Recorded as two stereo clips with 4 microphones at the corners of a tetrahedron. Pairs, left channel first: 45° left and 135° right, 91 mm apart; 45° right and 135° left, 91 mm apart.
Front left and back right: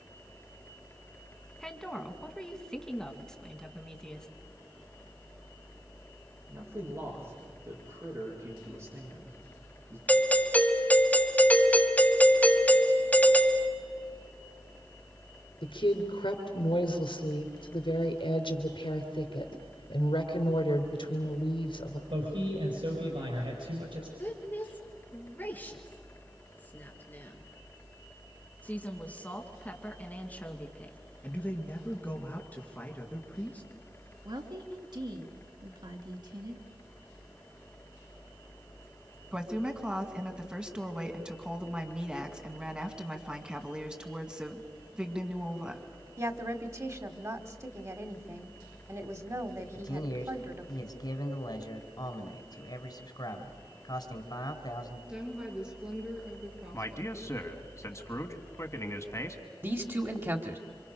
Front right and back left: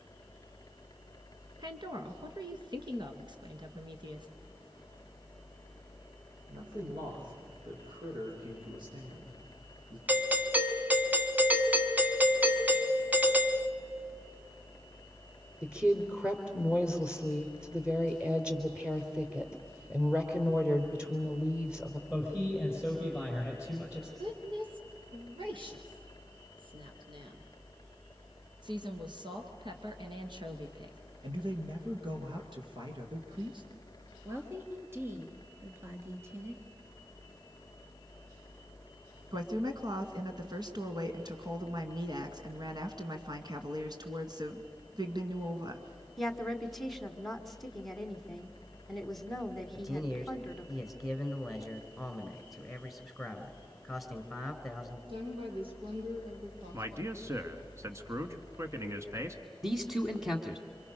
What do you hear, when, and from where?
1.6 s a woman speaking: 125° left, 2.5 m
6.5 s a man speaking: 165° left, 8.5 m
10.1 s a doorbell: 95° left, 1.5 m
15.6 s a woman speaking: 60° left, 3.5 m
22.1 s a man speaking: 145° right, 5 m
24.2 s a woman speaking: 115° left, 4 m
28.6 s a woman speaking: 115° left, 2.5 m
31.2 s a man speaking: 115° left, 3.5 m
34.2 s a woman speaking: 165° right, 2.5 m
39.3 s a woman speaking: 145° left, 2 m
46.2 s a woman speaking: 130° right, 1.4 m
49.8 s a man speaking: 45° left, 2.5 m
55.1 s a woman speaking: 145° left, 5 m
56.7 s a man speaking: 90° left, 1.6 m
59.6 s a man speaking: 140° right, 1.4 m